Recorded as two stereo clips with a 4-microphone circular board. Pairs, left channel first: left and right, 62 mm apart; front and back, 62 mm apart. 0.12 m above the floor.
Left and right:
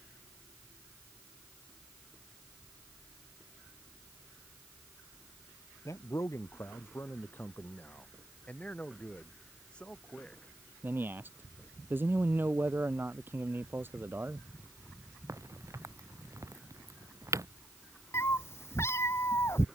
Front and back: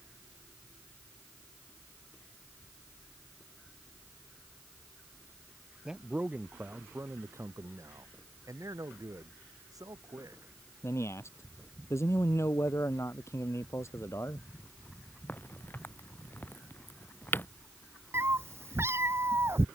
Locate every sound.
5.8 s a man speaking: 100° left; by 10.5 s 165° left
10.8 s a man speaking: 40° right
15.3 s a crack: 60° right
18.1 s a cat meowing: 135° left